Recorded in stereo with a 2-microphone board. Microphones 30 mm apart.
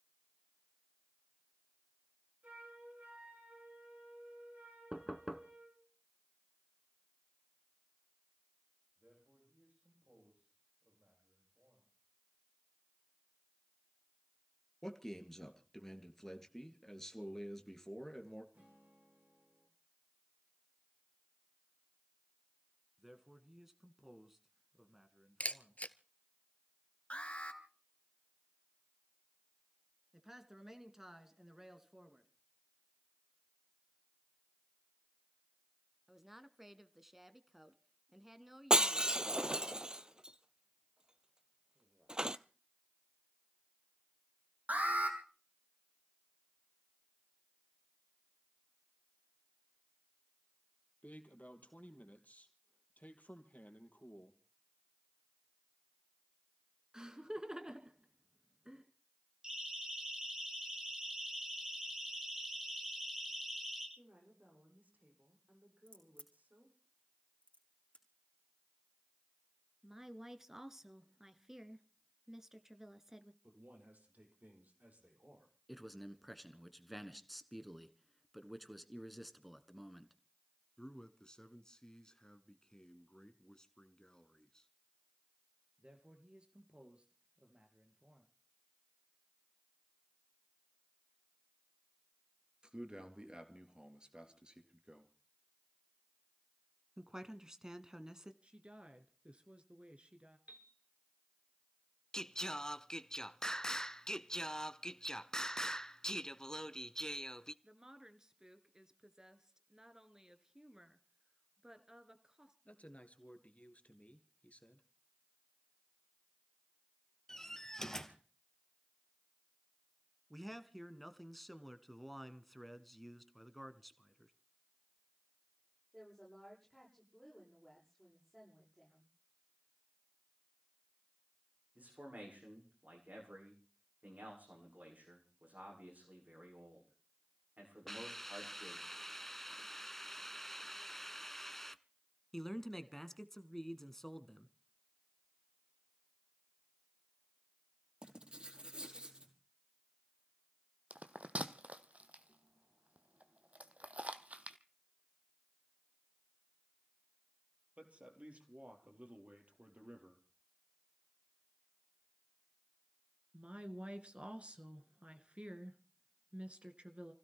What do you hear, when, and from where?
2.4 s a flute: 85° right, 9.5 m
4.9 s knocking: 15° right (ahead or behind), 0.9 m
9.0 s a man speaking: 75° right (ahead or behind), 9 m
14.8 s a man speaking: 15° left (ahead or behind), 2.5 m
18.5 s a guitar: 70° right (ahead or behind), 8.5 m
23.0 s a man speaking: 10° right (ahead or behind), 1.6 m
25.4 s a camera shutter: 65° left (ahead or behind), 0.8 m
27.1 s an alarm: 45° left (ahead or behind), 3 m
30.1 s a man speaking: 15° right (ahead or behind), 2 m
36.1 s a woman speaking: 10° right (ahead or behind), 1.1 m
38.7 s breaking glass: 25° right (ahead or behind), 0.6 m
44.7 s an alarm: 70° right (ahead or behind), 4.5 m
51.0 s a man speaking: 65° left (ahead or behind), 3 m
56.9 s laughter: 25° right (ahead or behind), 2.0 m
59.4 s a siren: 30° right (ahead or behind), 9.5 m; by 63.9 s 10° right (ahead or behind), 8.5 m
64.0 s a woman speaking: 70° right (ahead or behind), 7 m
65.9 s a crack: 50° left (ahead or behind), 4 m
69.8 s a woman speaking: 10° right (ahead or behind), 1.5 m
73.4 s a man speaking: 70° right (ahead or behind), 5.5 m
75.7 s a man speaking: centre (ahead or behind), 1.5 m
80.8 s a man speaking: 25° left (ahead or behind), 1.2 m
85.8 s a man speaking: 35° right (ahead or behind), 2.5 m
92.6 s a man speaking: 35° right (ahead or behind), 3 m
97.0 s a woman speaking: 20° right (ahead or behind), 1.2 m
98.4 s a woman speaking: 45° right (ahead or behind), 1.5 m
100.5 s a piano: 90° right, 4.5 m
102.1 s singing: 25° left (ahead or behind), 0.6 m
107.6 s a woman speaking: 25° right (ahead or behind), 1.7 m
112.7 s a woman speaking: 55° left (ahead or behind), 2 m
117.3 s a door slam: 15° left (ahead or behind), 1.9 m
120.3 s a man speaking: 5° left (ahead or behind), 1.1 m
125.9 s a woman speaking: 10° left (ahead or behind), 9 m
131.8 s a man speaking: 80° right, 8 m
137.9 s a hiss: 10° left (ahead or behind), 0.6 m
142.3 s a man speaking: 15° left (ahead or behind), 1.1 m
148.0 s writing: 40° right (ahead or behind), 4 m
150.9 s a bell: 55° right (ahead or behind), 1.0 m
157.8 s a man speaking: 60° right (ahead or behind), 4 m
163.3 s a woman speaking: 50° right (ahead or behind), 2.0 m